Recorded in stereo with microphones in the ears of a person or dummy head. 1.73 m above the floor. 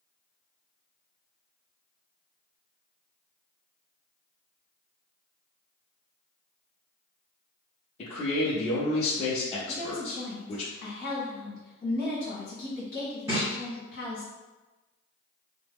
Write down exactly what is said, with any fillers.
It created the only space But there was a experts, giant, which a hellhound, a minotaur to keep the gate of the enchanted palace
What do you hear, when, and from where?
8.0 s a man speaking: 40° left (ahead or behind), 0.6 m
9.7 s a woman speaking: 55° left (ahead or behind), 1.3 m
13.3 s a splash: 15° right (ahead or behind), 1.4 m